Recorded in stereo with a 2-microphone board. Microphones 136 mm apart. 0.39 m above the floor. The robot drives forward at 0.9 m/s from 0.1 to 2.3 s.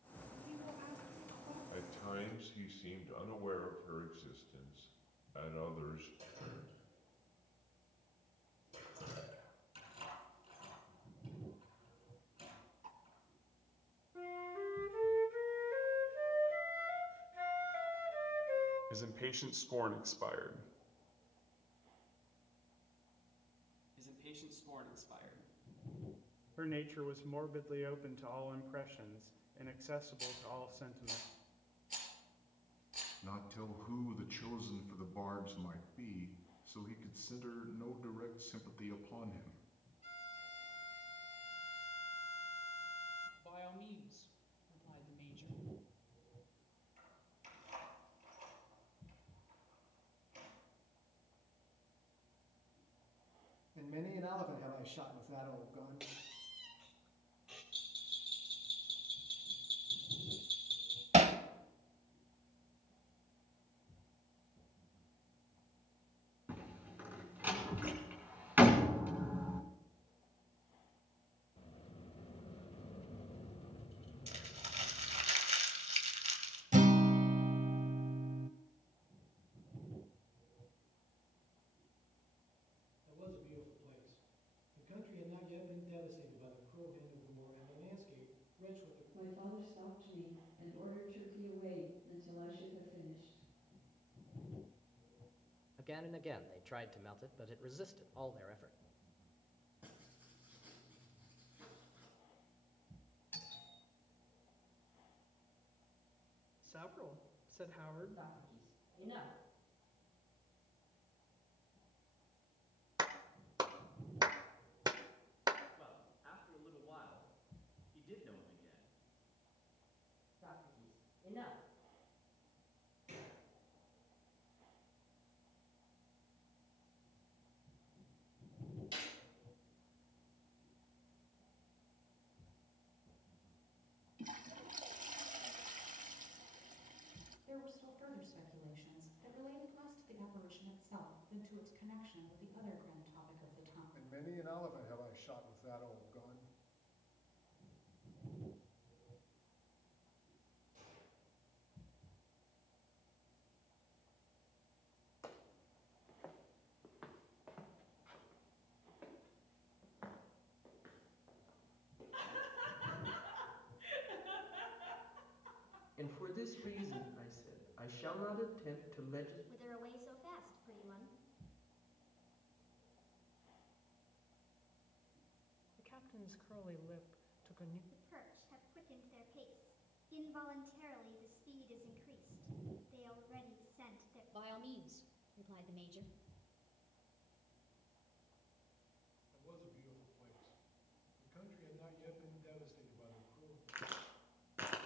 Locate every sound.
0.3 s a woman speaking: 55° right (ahead or behind), 3.5 m; by 1.6 s 70° right (ahead or behind), 3 m
1.7 s a man speaking: 55° left (ahead or behind), 1.3 m
6.2 s dripping: 60° right (ahead or behind), 9 m
9.3 s keys jangling: 50° right (ahead or behind), 9 m
12.8 s a whoosh: 75° right (ahead or behind), 0.7 m
14.2 s a flute: 15° right (ahead or behind), 1.9 m
18.9 s a man speaking: 20° right (ahead or behind), 1.0 m
24.0 s a man speaking: 60° right (ahead or behind), 2.5 m
26.6 s a man speaking: 20° right (ahead or behind), 0.8 m
30.2 s a rattle: 80° right, 5.5 m
33.2 s a man speaking: 15° left (ahead or behind), 2.5 m
40.0 s a violin: 60° left (ahead or behind), 2 m
43.4 s a woman speaking: 55° left (ahead or behind), 2.5 m
47.0 s keys jangling: 80° right, 6 m
53.8 s a man speaking: 50° right (ahead or behind), 2.5 m
56.0 s a squeak: 5° right (ahead or behind), 2 m
57.7 s a bell: 35° right (ahead or behind), 3 m
61.1 s hammering: 55° right (ahead or behind), 0.7 m
66.5 s a door slam: 15° right (ahead or behind), 2.5 m
71.6 s a sliding door: 45° left (ahead or behind), 0.7 m
74.3 s crumpling: 55° right (ahead or behind), 1.3 m
76.7 s a guitar: 65° right (ahead or behind), 0.7 m
83.1 s a man speaking: 70° right (ahead or behind), 8 m
89.1 s a woman speaking: 80° right, 9 m
95.8 s a man speaking: centre (ahead or behind), 0.8 m
99.8 s writing: 15° right (ahead or behind), 6.5 m
103.3 s a doorbell: 15° left (ahead or behind), 3.5 m
106.6 s a woman speaking: 10° right (ahead or behind), 1.2 m
108.2 s a man speaking: 35° right (ahead or behind), 9.5 m
113.0 s a clap: 30° right (ahead or behind), 0.8 m
115.8 s a man speaking: centre (ahead or behind), 4 m
120.4 s a man speaking: 15° right (ahead or behind), 7.5 m
123.1 s a gunshot: 65° right (ahead or behind), 7.5 m
128.9 s a gunshot: 40° right (ahead or behind), 7 m
134.2 s a toilet flushing: 70° right (ahead or behind), 0.6 m
137.5 s a woman speaking: 75° right (ahead or behind), 7.5 m
143.9 s a man speaking: 25° left (ahead or behind), 2 m
150.8 s a gunshot: 85° right, 9 m
155.2 s footsteps: 25° left (ahead or behind), 1.7 m; by 163.1 s 20° right (ahead or behind), 7.5 m
162.1 s laughter: 65° right (ahead or behind), 6 m
166.0 s a woman speaking: 25° left (ahead or behind), 3.5 m
169.5 s a woman speaking: 5° right (ahead or behind), 4.5 m
175.8 s a woman speaking: 10° left (ahead or behind), 1.1 m
177.9 s a woman speaking: 15° right (ahead or behind), 3 m
184.3 s a woman speaking: 50° right (ahead or behind), 1.5 m
189.3 s a man speaking: 5° left (ahead or behind), 7 m
193.7 s a crack: 15° right (ahead or behind), 2 m